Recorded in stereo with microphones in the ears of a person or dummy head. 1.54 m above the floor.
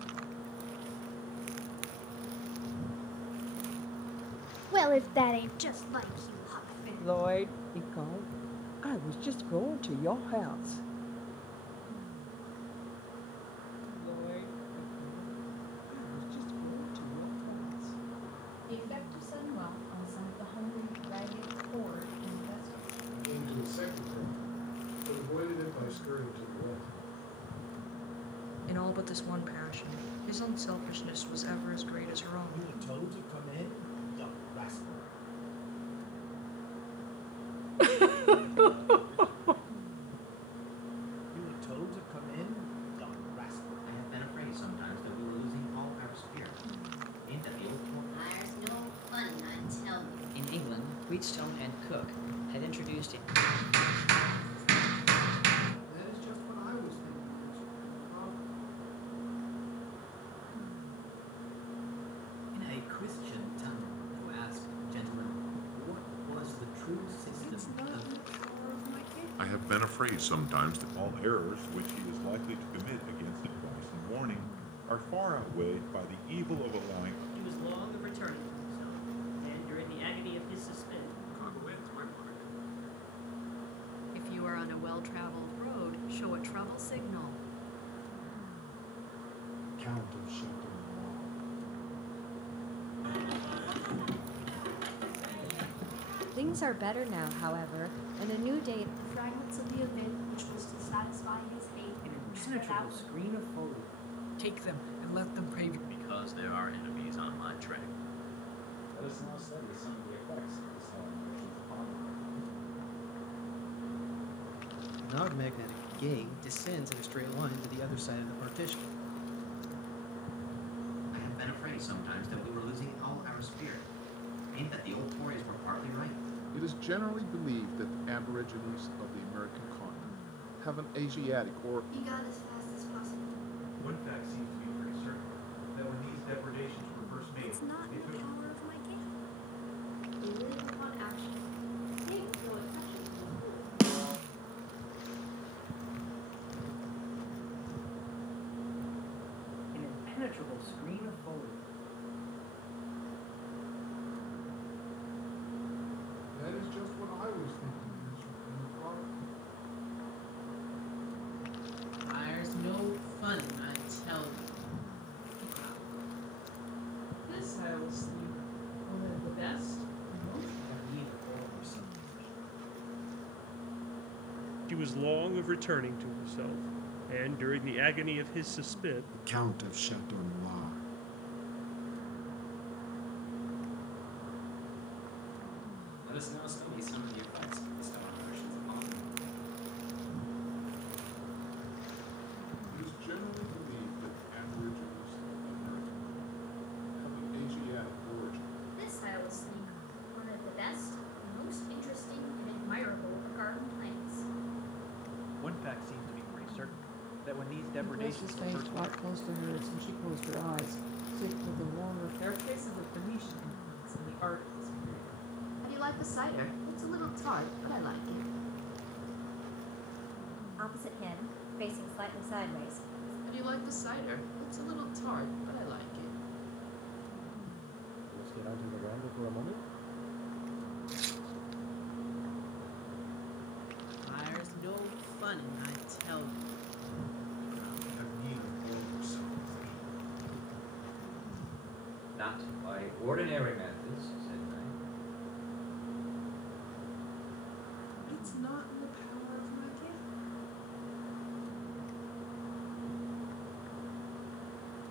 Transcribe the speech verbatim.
Well, if that ain't just like you, Huckfin. Lloyd, he called. I was just going to your house. Lloyd, I was just going to your house. The effect of sunlight on some of the hungry, ragged poor in the vessel. Into the second room, but avoided it by skirting to the left. In all but this one passion, his unselfishness was ever as great as her own. You were told to come in, young rascal. You were told to come in, young rascal. I have been afraid sometimes that we were losing all our spirit. Ain't that the old point? There's no fun, I tell you. In England, Wheatstone and Cook had introduced it. That is just what I was thinking. In a Christian tongue, to ask, gentlemen, what was the true system of... I have been afraid sometimes that all errors which he is likely to commit against advice and warning are far outweighed by the evil of allowing... He was long of returning to himself, and during the agony of his suspense... If you are on a well-traveled road, show a trouble signal. Count of Chateau. Things are better now, however, and a new day. Fragments of the event which was to satisfy his hate in an impenetrable screen of foliage. Take them and let them pray. Because there are enemies on my track. Let us now study some of the effects of the solar motions upon them. Now the magnetic gang descends in a straight line to the other side of the partition. I have been afraid sometimes that we were losing all our spirit. Ain't that the old Tories were partly right? It is generally believed that the Aborigines of the American continent have an Asiatic or... He got as fast as possible. One fact seems to be pretty certain, that when these depredations were first made... It's not in the power of my game. We live upon action. Think, though it touches the whole. An impenetrable screen of foliage. That is just what I was thinking, Mister There's no fun, I tell you. This I will sleep. One of the best. She was long of returning to herself, and during the agony of his suspense, Count of Chateau Noir. Let us now study some of the effects of the stellar motions upon them. It is generally believed that Aborigines of America have an Asiatic origin. This I will sleep. One of the best, most interesting, and admirable of garden plants. One fact seems to be pretty certain, that when these depredations were first brought close to hers, and she closed her eyes, sick with the longer. There are traces of Phoenician influence in the art of this period. Like the cider. It's a little tart, but I like it. Opposite him, facing slightly sideways. How do you like the cider? It's a little tart, but I like it. Let's get out to the veranda for a moment. There's no fun, I tell you. Not by ordinary methods, said I. It's not in the power of my gift.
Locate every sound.
4.7 s a woman speaking: 25° right (ahead or behind), 0.6 m; by 7.2 s 85° left, 1.8 m
7.0 s a woman speaking: 5° left (ahead or behind), 0.6 m
14.0 s a woman speaking: 60° left (ahead or behind), 0.8 m
18.7 s a woman speaking: 25° left (ahead or behind), 7.5 m
23.1 s a man speaking: 70° left (ahead or behind), 5 m
28.7 s a woman speaking: 70° left (ahead or behind), 1.1 m
32.5 s a man speaking: 25° left (ahead or behind), 6.5 m
37.8 s a giggle: 30° right (ahead or behind), 0.6 m
41.3 s a man speaking: centre (ahead or behind), 1.7 m
43.9 s a man speaking: 60° left (ahead or behind), 6 m
48.1 s a woman speaking: 55° left (ahead or behind), 9.5 m
50.3 s a man speaking: 40° left (ahead or behind), 1.6 m
53.3 s hammering: 60° right (ahead or behind), 0.9 m
55.9 s a man speaking: 80° left, 3 m
62.5 s a man speaking: 50° right (ahead or behind), 2 m
67.4 s a woman speaking: 45° left (ahead or behind), 1.2 m
69.4 s a man speaking: 60° right (ahead or behind), 0.7 m
71.0 s a man speaking: 35° right (ahead or behind), 1.2 m
77.3 s a man speaking: 80° left, 3 m
81.3 s a man speaking: 65° left (ahead or behind), 2 m
84.1 s a woman speaking: 75° left (ahead or behind), 1.1 m
89.7 s a man speaking: 5° left (ahead or behind), 5 m
93.0 s singing: 45° right (ahead or behind), 2 m
96.4 s a woman speaking: 25° right (ahead or behind), 0.9 m
99.0 s a woman speaking: 45° left (ahead or behind), 3 m
102.0 s a man speaking: 50° right (ahead or behind), 2.0 m
104.4 s a man speaking: 75° left (ahead or behind), 0.6 m
105.9 s a man speaking: 70° left (ahead or behind), 1.3 m
108.9 s a man speaking: 20° left (ahead or behind), 2 m
115.0 s a man speaking: 45° left (ahead or behind), 1.0 m
121.1 s a man speaking: 50° left (ahead or behind), 8 m
126.5 s a man speaking: 20° right (ahead or behind), 0.6 m
131.9 s a woman speaking: 85° left, 4.5 m
133.8 s a man speaking: 85° left, 5 m
137.4 s a woman speaking: 65° left (ahead or behind), 0.5 m
140.2 s a woman speaking: 55° left (ahead or behind), 4.5 m
143.8 s a snare drum: 10° right (ahead or behind), 0.9 m
149.7 s a man speaking: 10° left (ahead or behind), 3 m
156.3 s a man speaking: 5° right (ahead or behind), 5.5 m
162.0 s a woman speaking: 50° left (ahead or behind), 8.5 m
167.3 s a woman speaking: 55° left (ahead or behind), 3.5 m
170.6 s a man speaking: 40° left (ahead or behind), 8.5 m
174.7 s a man speaking: 40° right (ahead or behind), 0.6 m
179.1 s a man speaking: 75° right (ahead or behind), 1.0 m
186.1 s a man speaking: 55° left (ahead or behind), 3 m
192.7 s a man speaking: 35° left (ahead or behind), 3 m
198.8 s a woman speaking: 55° left (ahead or behind), 4.5 m
205.4 s a man speaking: centre (ahead or behind), 1.5 m
207.8 s a woman speaking: 20° right (ahead or behind), 0.9 m
212.2 s a woman speaking: 35° left (ahead or behind), 1.3 m
215.6 s a woman speaking: 90° left, 1.1 m
220.6 s a woman speaking: 10° right (ahead or behind), 2 m
223.3 s a woman speaking: 80° left, 3 m
228.1 s a man speaking: 25° right (ahead or behind), 0.6 m
230.9 s tearing paper: 50° right (ahead or behind), 0.5 m
234.0 s a woman speaking: 45° left (ahead or behind), 0.6 m
237.9 s a man speaking: 70° left (ahead or behind), 7 m
242.1 s a man speaking: centre (ahead or behind), 5.5 m
248.1 s a woman speaking: 85° left, 3.5 m